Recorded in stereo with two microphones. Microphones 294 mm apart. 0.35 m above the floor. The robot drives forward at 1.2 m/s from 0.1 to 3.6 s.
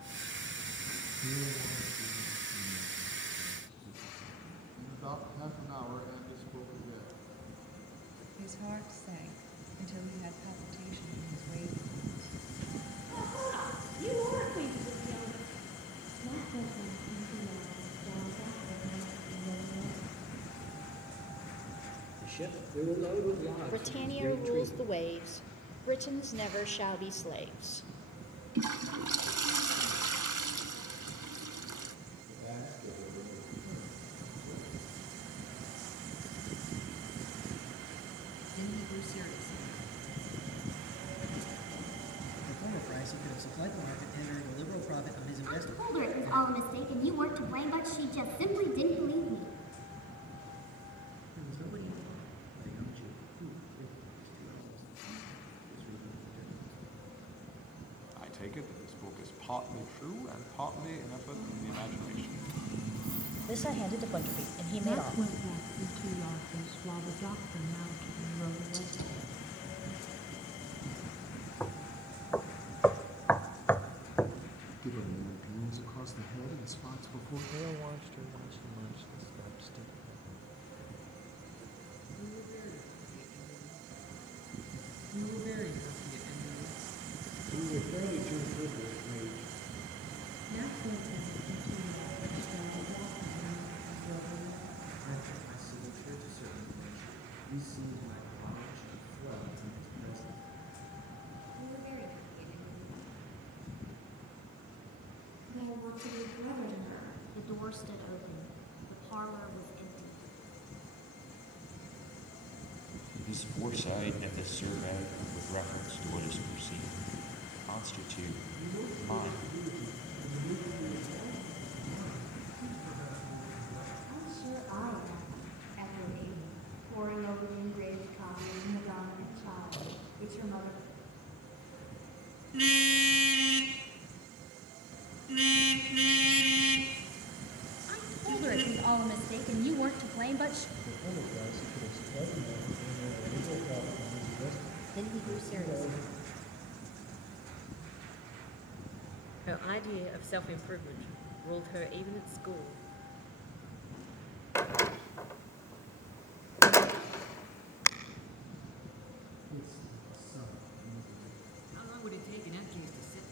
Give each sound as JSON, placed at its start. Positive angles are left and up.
{"t": 1.2, "sound": "a man speaking", "side_deg": -30, "distance_m": 2.5}
{"t": 4.8, "sound": "a man speaking", "side_deg": -15, "distance_m": 4.0}
{"t": 8.4, "sound": "a woman speaking", "side_deg": -30, "distance_m": 2.5}
{"t": 13.1, "sound": "a woman speaking", "side_deg": -5, "distance_m": 7.0}
{"t": 16.2, "sound": "a woman speaking", "side_deg": 15, "distance_m": 7.5}
{"t": 22.2, "sound": "a man speaking", "side_deg": -5, "distance_m": 6.0}
{"t": 23.7, "sound": "a woman speaking", "side_deg": 20, "distance_m": 1.1}
{"t": 28.6, "sound": "a toilet flushing", "side_deg": -85, "distance_m": 0.9}
{"t": 32.3, "sound": "a man speaking", "side_deg": -80, "distance_m": 8.0}
{"t": 38.6, "sound": "a woman speaking", "side_deg": 50, "distance_m": 3.0}
{"t": 42.4, "sound": "a man speaking", "side_deg": 40, "distance_m": 2.5}
{"t": 45.5, "sound": "a woman speaking", "side_deg": 70, "distance_m": 3.0}
{"t": 51.4, "sound": "a man speaking", "side_deg": -40, "distance_m": 5.5}
{"t": 58.2, "sound": "a man speaking", "side_deg": 0, "distance_m": 2.5}
{"t": 61.4, "sound": "a dropped coin", "side_deg": -70, "distance_m": 1.4}
{"t": 63.5, "sound": "a woman speaking", "side_deg": 0, "distance_m": 1.8}
{"t": 64.8, "sound": "a woman speaking", "side_deg": 5, "distance_m": 3.0}
{"t": 68.7, "sound": "a gunshot", "side_deg": 80, "distance_m": 4.0}
{"t": 71.6, "sound": "knocking", "side_deg": 5, "distance_m": 0.8}
{"t": 74.7, "sound": "a man speaking", "side_deg": 10, "distance_m": 3.0}
{"t": 77.5, "sound": "a man speaking", "side_deg": -20, "distance_m": 0.8}
{"t": 82.2, "sound": "a woman speaking", "side_deg": 25, "distance_m": 4.5}
{"t": 85.1, "sound": "a woman speaking", "side_deg": -35, "distance_m": 3.0}
{"t": 87.5, "sound": "a man speaking", "side_deg": -20, "distance_m": 5.0}
{"t": 90.5, "sound": "a woman speaking", "side_deg": -40, "distance_m": 7.0}
{"t": 95.0, "sound": "a man speaking", "side_deg": -45, "distance_m": 6.5}
{"t": 101.6, "sound": "a woman speaking", "side_deg": -60, "distance_m": 6.5}
{"t": 105.5, "sound": "a woman speaking", "side_deg": -55, "distance_m": 7.0}
{"t": 107.3, "sound": "a woman speaking", "side_deg": 70, "distance_m": 3.0}
{"t": 113.3, "sound": "a man speaking", "side_deg": 25, "distance_m": 3.0}
{"t": 118.6, "sound": "a man speaking", "side_deg": -60, "distance_m": 6.5}
{"t": 124.1, "sound": "a woman speaking", "side_deg": -75, "distance_m": 7.5}
{"t": 129.7, "sound": "an explosion", "side_deg": 20, "distance_m": 1.4}
{"t": 132.5, "sound": "a car horn", "side_deg": -50, "distance_m": 2.5}
{"t": 137.9, "sound": "a woman speaking", "side_deg": -35, "distance_m": 2.0}
{"t": 140.8, "sound": "a man speaking", "side_deg": 10, "distance_m": 5.0}
{"t": 144.9, "sound": "a woman speaking", "side_deg": 0, "distance_m": 1.6}
{"t": 149.5, "sound": "a woman speaking", "side_deg": 40, "distance_m": 1.1}
{"t": 154.6, "sound": "a door slam", "side_deg": 10, "distance_m": 0.8}
{"t": 159.5, "sound": "a man speaking", "side_deg": -75, "distance_m": 4.0}
{"t": 161.7, "sound": "a man speaking", "side_deg": 40, "distance_m": 3.0}